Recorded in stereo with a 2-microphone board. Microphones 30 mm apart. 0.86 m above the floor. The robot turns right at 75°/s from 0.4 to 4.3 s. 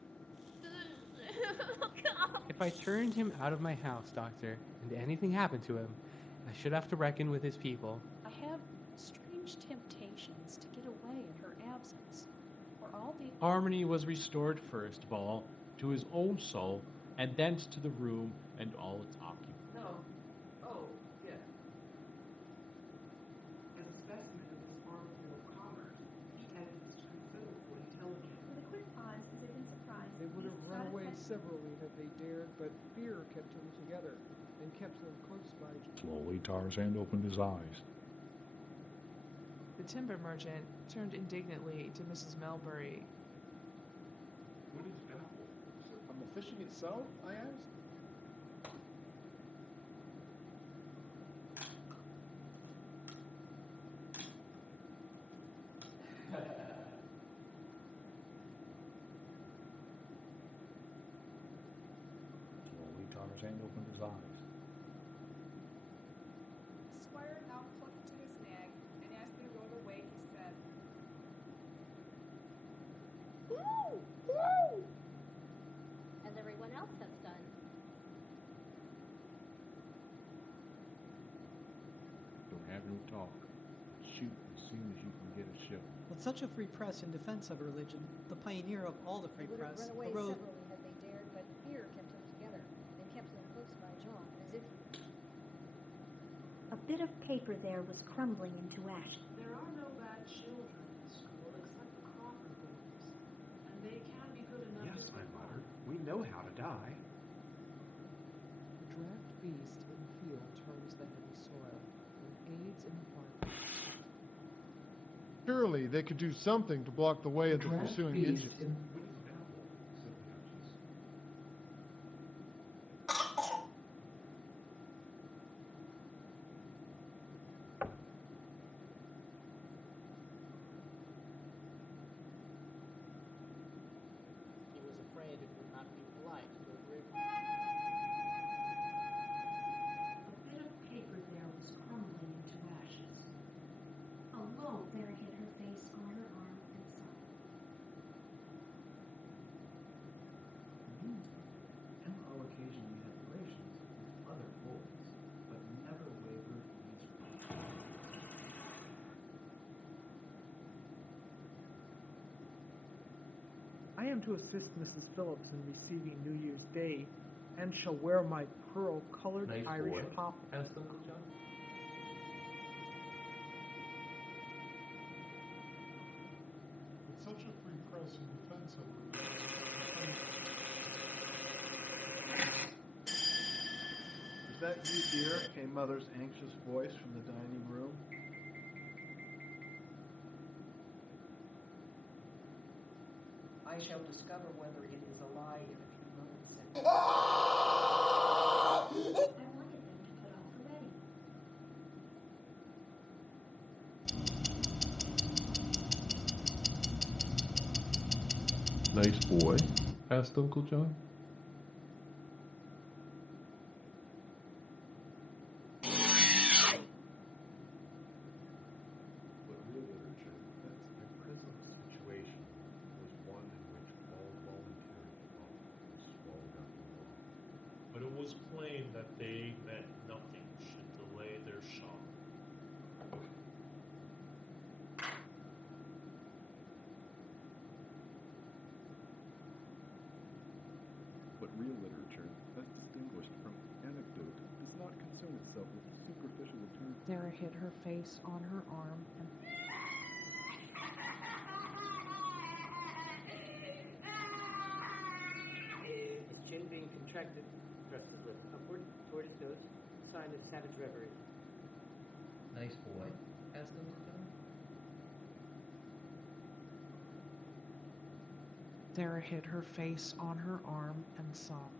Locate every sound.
0.6 s crying: 25° left (ahead or behind), 0.6 m; by 2.4 s 75° right (ahead or behind), 0.6 m
2.5 s a man speaking: 110° right, 0.6 m; by 8.1 s 30° left, 0.6 m
8.2 s a woman speaking: 15° left (ahead or behind), 1.3 m
13.4 s a man speaking: 30° left (ahead or behind), 0.8 m
19.7 s a woman speaking: 55° right (ahead or behind), 4 m
23.8 s a woman speaking: 80° right, 8.5 m
28.5 s a woman speaking: 50° left (ahead or behind), 1.8 m
30.2 s a woman speaking: 15° left (ahead or behind), 0.8 m
36.0 s a man speaking: 40° left (ahead or behind), 0.6 m
39.8 s a woman speaking: 10° right (ahead or behind), 0.8 m
44.7 s a man speaking: 75° right (ahead or behind), 9 m
46.1 s a man speaking: 25° right (ahead or behind), 1.9 m
48.6 s a gunshot: 45° right (ahead or behind), 3 m
51.6 s a camera shutter: 80° right, 4.5 m
56.0 s laughter: 10° left (ahead or behind), 7 m
62.7 s a man speaking: 50° right (ahead or behind), 1.6 m
66.9 s a woman speaking: 10° right (ahead or behind), 2 m
73.5 s a bird: 30° left (ahead or behind), 0.7 m
76.2 s a woman speaking: 35° left (ahead or behind), 1.9 m
82.5 s a man speaking: 50° left (ahead or behind), 0.7 m
86.1 s a man speaking: 15° right (ahead or behind), 0.9 m
89.4 s a woman speaking: 5° right (ahead or behind), 1.6 m
94.9 s writing: 20° right (ahead or behind), 6 m
96.7 s a woman speaking: 60° right (ahead or behind), 1.4 m
99.3 s a woman speaking: 45° right (ahead or behind), 7 m
104.8 s a man speaking: 45° right (ahead or behind), 1.7 m
108.8 s a woman speaking: 15° right (ahead or behind), 0.8 m
113.4 s a hiss: 60° right (ahead or behind), 2 m
115.5 s a man speaking: 30° left (ahead or behind), 0.5 m
117.5 s a woman speaking: 65° right (ahead or behind), 7 m
118.9 s a man speaking: 35° right (ahead or behind), 8 m
123.1 s a cough: 25° right (ahead or behind), 1.7 m
127.8 s knocking: 80° right, 0.8 m
134.7 s a man speaking: 5° left (ahead or behind), 1.3 m
137.1 s a flute: 25° right (ahead or behind), 1.4 m
140.3 s a woman speaking: 70° right (ahead or behind), 9 m
144.9 s a woman speaking: 70° right (ahead or behind), 10 m
150.8 s a man speaking: 70° right (ahead or behind), 7.5 m
157.2 s keys jangling: 50° left (ahead or behind), 1.3 m
164.0 s a woman speaking: 65° right (ahead or behind), 0.9 m
169.4 s a man speaking: 50° right (ahead or behind), 3.5 m
171.3 s a violin: 20° left (ahead or behind), 2 m
177.1 s a man speaking: 5° left (ahead or behind), 5 m
179.1 s a buzzer: 50° right (ahead or behind), 1.3 m
183.1 s a bell: 20° left (ahead or behind), 0.9 m
184.5 s a man speaking: 30° right (ahead or behind), 1.6 m
188.1 s an alarm: 35° right (ahead or behind), 3.5 m
193.7 s a woman speaking: 35° left (ahead or behind), 4 m
196.8 s a scream: 5° right (ahead or behind), 1.6 m
199.4 s a woman speaking: 45° right (ahead or behind), 9 m
204.1 s ticking: 10° left (ahead or behind), 1.4 m
208.9 s a man speaking: 25° left (ahead or behind), 0.7 m
215.8 s a zipper: 30° right (ahead or behind), 0.5 m
219.5 s a man speaking: 10° left (ahead or behind), 4 m
221.0 s a man speaking: 45° left (ahead or behind), 3 m
227.9 s a man speaking: 15° right (ahead or behind), 3.5 m
233.0 s a squeak: 30° left (ahead or behind), 3.5 m
235.0 s a clap: 75° right (ahead or behind), 9.5 m
241.4 s a man speaking: 50° left (ahead or behind), 0.7 m
247.1 s a woman speaking: 15° right (ahead or behind), 0.5 m
249.4 s crying: 80° right, 4.5 m
256.3 s a man speaking: 55° left (ahead or behind), 2 m
262.5 s a man speaking: 30° right (ahead or behind), 5.5 m
268.9 s a woman speaking: 20° right (ahead or behind), 0.8 m